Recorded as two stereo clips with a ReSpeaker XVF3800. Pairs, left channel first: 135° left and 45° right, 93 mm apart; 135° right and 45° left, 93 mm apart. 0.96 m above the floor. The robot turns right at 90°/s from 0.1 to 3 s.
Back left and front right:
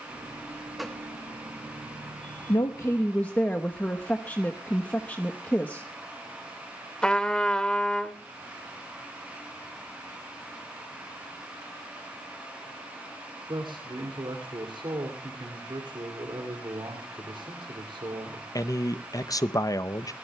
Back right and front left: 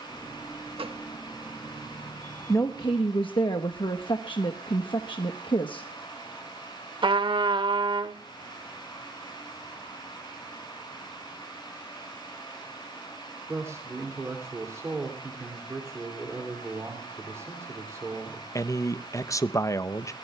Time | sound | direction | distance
0.8 | a gunshot | 45° left | 1.2 m
2.5 | a woman speaking | 160° left | 0.9 m
7.0 | a trumpet | 55° left | 1.0 m
13.5 | a man speaking | 15° right | 2.5 m
18.6 | a man speaking | straight behind | 0.6 m